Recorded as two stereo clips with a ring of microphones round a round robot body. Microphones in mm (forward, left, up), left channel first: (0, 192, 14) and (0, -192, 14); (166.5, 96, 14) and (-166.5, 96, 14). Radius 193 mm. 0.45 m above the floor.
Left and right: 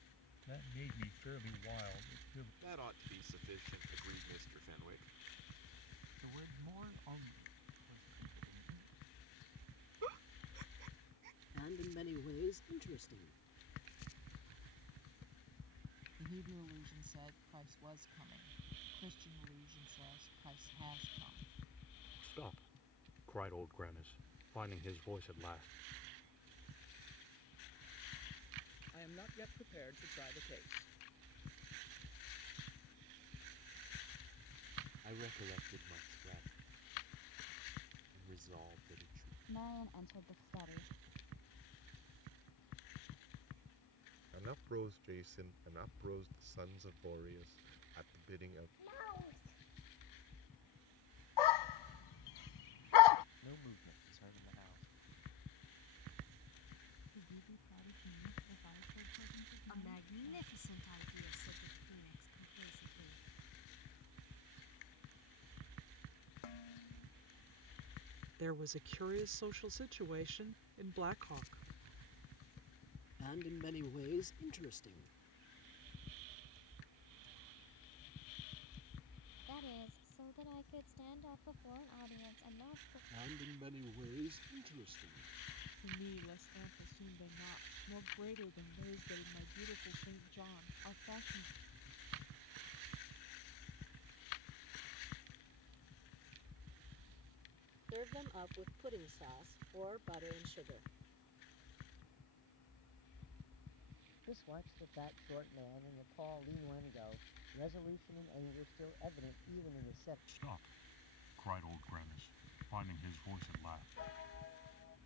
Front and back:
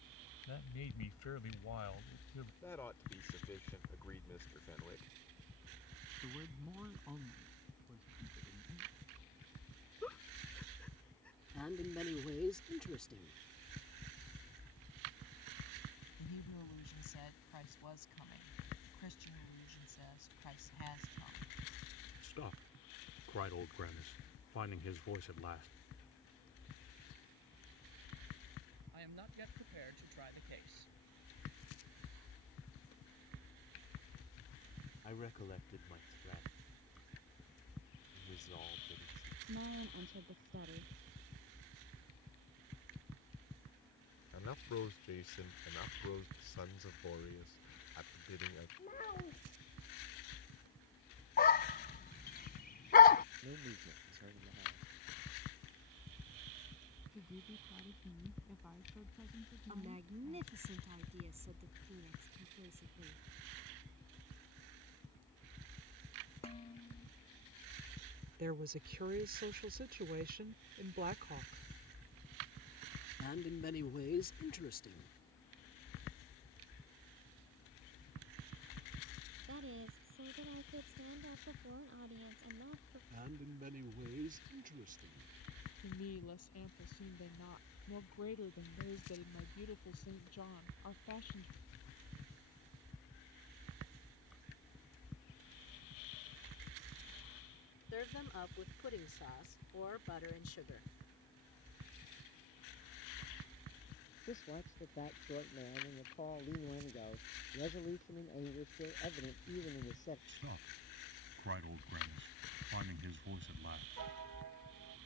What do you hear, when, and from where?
0.5 s a man speaking: 30° left
2.6 s a man speaking: 80° right
6.2 s a man speaking: 95° right
10.0 s a giggle: 85° right
11.5 s a man speaking: 85° left
16.2 s a woman speaking: 10° right
22.2 s a man speaking: 5° left
28.9 s a woman speaking: 170° left
35.0 s a man speaking: 45° right
39.5 s a woman speaking: 130° left
44.3 s a man speaking: 35° right
48.8 s a child speaking: 65° left
51.4 s a dog barking: 65° left
53.4 s a man speaking: 120° left
57.1 s a woman speaking: 90° left
59.7 s a woman speaking: 110° left
66.4 s dishes clattering: 70° left
68.4 s a woman speaking: 130° right
73.2 s a man speaking: 35° left
79.5 s a woman speaking: 130° left
83.1 s a man speaking: 150° right
85.8 s a woman speaking: 40° left
97.9 s a woman speaking: 20° right
104.3 s a man speaking: 65° left
110.3 s a man speaking: 130° left
114.0 s a piano: 145° left